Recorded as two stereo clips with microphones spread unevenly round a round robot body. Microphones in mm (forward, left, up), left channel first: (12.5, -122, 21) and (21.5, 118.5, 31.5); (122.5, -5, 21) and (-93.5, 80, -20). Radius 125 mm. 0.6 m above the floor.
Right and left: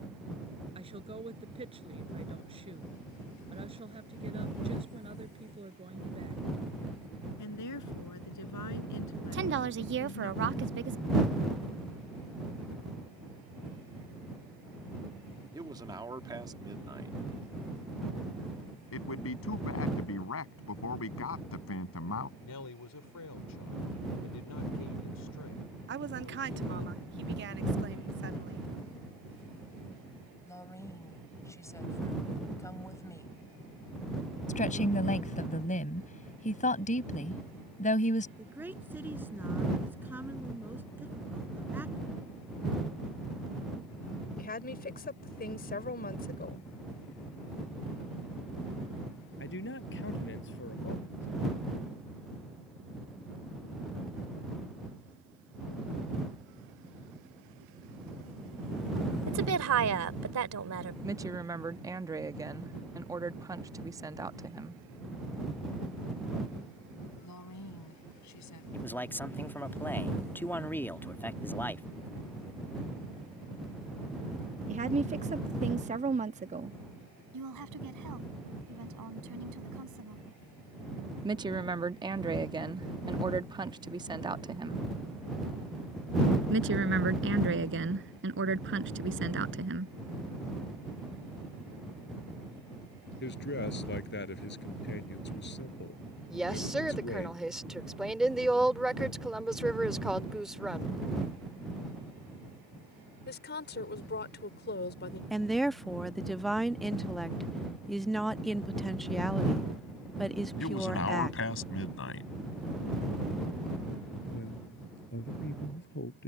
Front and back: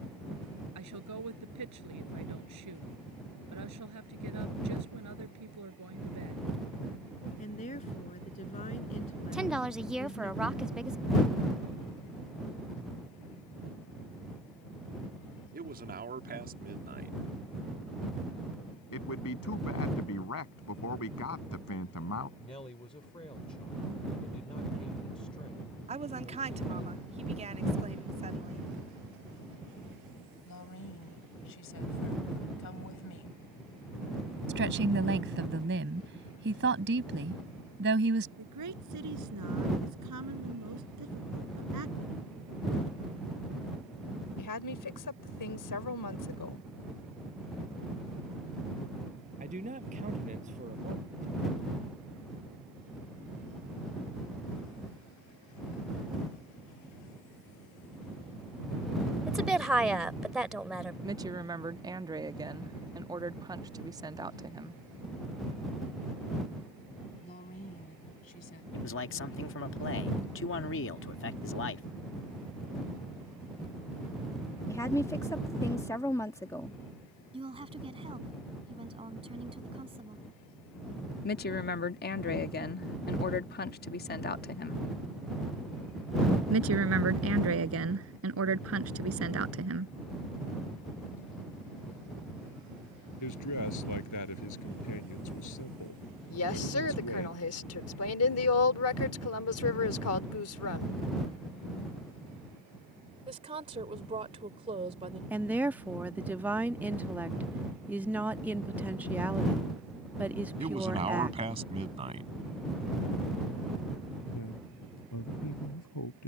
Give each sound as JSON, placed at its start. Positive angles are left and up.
{"t": 0.8, "sound": "a woman speaking", "azimuth_deg": 155}
{"t": 7.4, "sound": "a woman speaking", "azimuth_deg": -85}
{"t": 9.3, "sound": "a woman speaking", "azimuth_deg": 85}
{"t": 15.5, "sound": "a man speaking", "azimuth_deg": 160}
{"t": 18.9, "sound": "a man speaking", "azimuth_deg": -60}
{"t": 22.4, "sound": "a man speaking", "azimuth_deg": -95}
{"t": 25.9, "sound": "a woman speaking", "azimuth_deg": 115}
{"t": 30.4, "sound": "a woman speaking", "azimuth_deg": -15}
{"t": 34.5, "sound": "a woman speaking", "azimuth_deg": -155}
{"t": 38.4, "sound": "a woman speaking", "azimuth_deg": 170}
{"t": 44.4, "sound": "a woman speaking", "azimuth_deg": -40}
{"t": 49.4, "sound": "a man speaking", "azimuth_deg": -140}
{"t": 59.3, "sound": "a woman speaking", "azimuth_deg": 75}
{"t": 61.0, "sound": "a woman speaking", "azimuth_deg": 150}
{"t": 67.2, "sound": "a woman speaking", "azimuth_deg": -85}
{"t": 68.7, "sound": "a man speaking", "azimuth_deg": -15}
{"t": 74.7, "sound": "a woman speaking", "azimuth_deg": 65}
{"t": 77.3, "sound": "a woman speaking", "azimuth_deg": 90}
{"t": 81.2, "sound": "a woman speaking", "azimuth_deg": 20}
{"t": 86.5, "sound": "a woman speaking", "azimuth_deg": 135}
{"t": 93.2, "sound": "a man speaking", "azimuth_deg": -45}
{"t": 96.3, "sound": "a woman speaking", "azimuth_deg": 0}
{"t": 103.3, "sound": "a woman speaking", "azimuth_deg": -135}
{"t": 105.3, "sound": "a woman speaking", "azimuth_deg": -175}
{"t": 110.6, "sound": "a man speaking", "azimuth_deg": -135}
{"t": 114.3, "sound": "a man speaking", "azimuth_deg": -45}